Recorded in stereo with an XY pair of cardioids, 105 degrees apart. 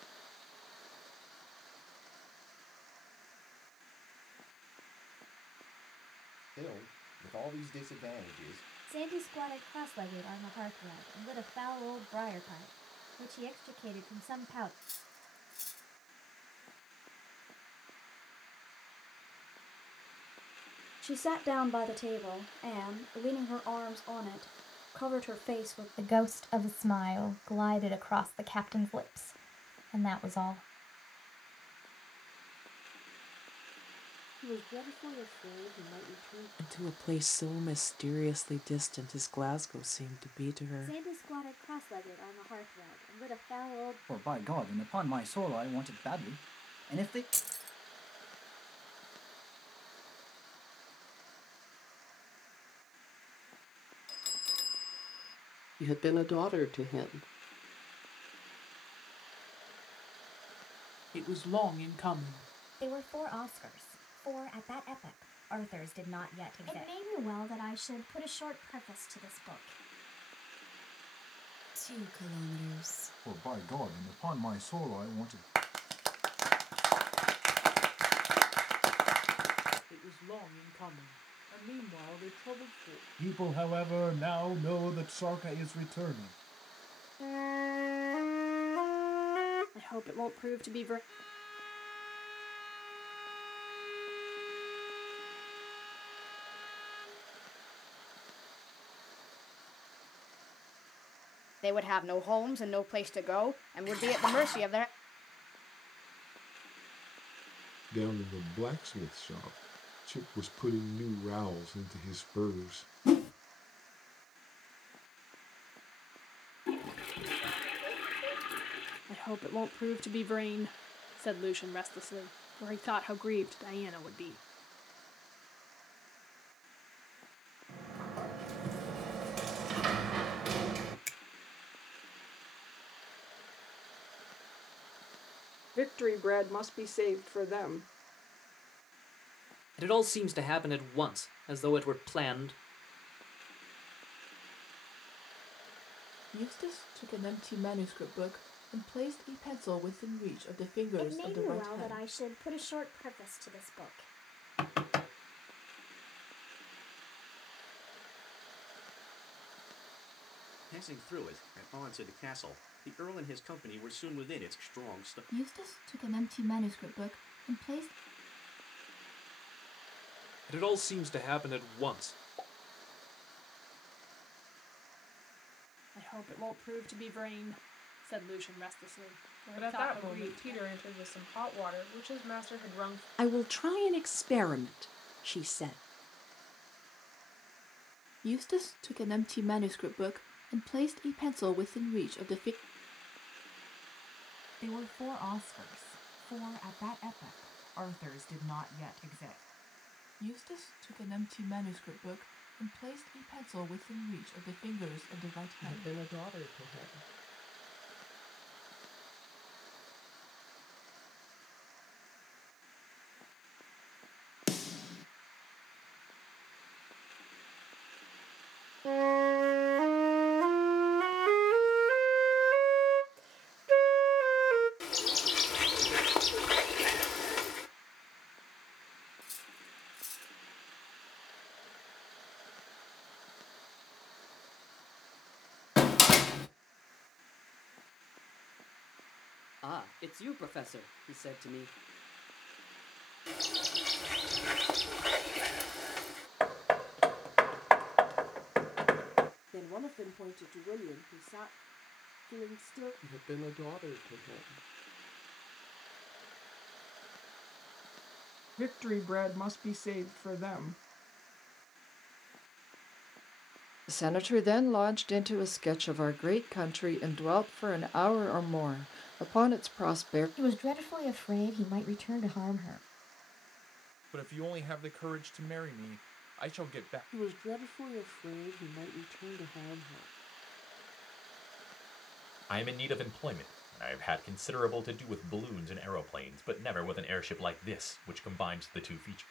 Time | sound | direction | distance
6.6 | a man speaking | 50° left | 0.9 m
8.9 | a woman speaking | 65° right | 0.7 m
14.8 | cutlery clinking | 25° left | 1.1 m
21.0 | a woman speaking | 15° left | 0.7 m
26.0 | a woman speaking | 25° left | 1.0 m
34.4 | a woman speaking | 45° left | 0.8 m
36.6 | a woman speaking | 25° left | 0.6 m
40.8 | a woman speaking | 40° left | 0.7 m
44.1 | a man speaking | 5° right | 0.7 m
47.3 | keys jangling | 5° right | 0.6 m
54.1 | a bell | 50° left | 0.5 m
55.8 | a woman speaking | 55° left | 0.7 m
61.1 | a woman speaking | 50° left | 0.9 m
62.8 | a woman speaking | 20° left | 1.0 m
66.7 | a woman speaking | 20° left | 1.1 m
71.8 | a woman speaking | 20° left | 0.9 m
73.2 | a man speaking | 20° left | 1.0 m
75.5 | a clap | 40° right | 0.6 m
79.9 | a woman speaking | 55° left | 0.8 m
83.2 | a man speaking | 15° right | 0.6 m
87.2 | a flute | 55° left | 0.7 m
89.8 | a woman speaking | 45° left | 0.7 m
91.1 | a violin | 20° left | 1.0 m
101.6 | a woman speaking | 45° left | 0.6 m
103.9 | a splash | 15° left | 0.9 m
107.9 | a man speaking | 15° left | 1.0 m
113.0 | a whoosh | 65° left | 0.6 m
116.7 | a toilet flushing | 70° left | 0.8 m
119.1 | a woman speaking | 35° left | 0.5 m
127.7 | a sliding door | 55° right | 0.6 m
131.1 | a finger snap | 10° left | 0.7 m
135.8 | a woman speaking | 40° left | 0.8 m
139.8 | a man speaking | 55° left | 0.8 m
146.3 | a woman speaking | 70° left | 0.8 m
151.0 | a woman speaking | 55° left | 0.8 m
154.6 | knocking | 70° left | 0.9 m
160.7 | a man speaking | 55° left | 0.8 m
165.3 | a woman speaking | 20° left | 1.1 m
170.5 | a man speaking | 50° left | 0.8 m
172.4 | a pop | 30° left | 0.7 m
175.9 | a woman speaking | 5° left | 0.8 m
179.6 | a woman speaking | 60° left | 0.9 m
183.2 | a woman speaking | 25° left | 0.6 m
188.2 | a woman speaking | 30° left | 0.6 m
194.6 | a woman speaking | 20° left | 1.1 m
200.2 | a woman speaking | 20° left | 1.1 m
205.6 | a woman speaking | 25° left | 1.0 m
214.5 | a snare drum | 35° left | 0.6 m
218.8 | a flute | 55° right | 0.5 m
224.8 | a bird | 50° left | 0.8 m
229.2 | cutlery clinking | 30° left | 1.0 m
235.8 | a door slam | 40° left | 0.5 m
239.6 | a man speaking | 70° left | 0.7 m
243.3 | a bird | 15° left | 0.8 m
246.4 | hammering | straight ahead | 0.6 m
249.5 | a woman speaking | 55° left | 0.7 m
253.0 | a woman speaking | 40° left | 0.8 m
258.6 | a woman speaking | 20° left | 1.1 m
263.9 | a woman speaking | 25° left | 0.6 m
270.4 | a woman speaking | 30° left | 1.0 m
274.1 | a man speaking | 50° right | 0.6 m
277.1 | a woman speaking | 45° left | 0.7 m
282.5 | a man speaking | 30° left | 1.0 m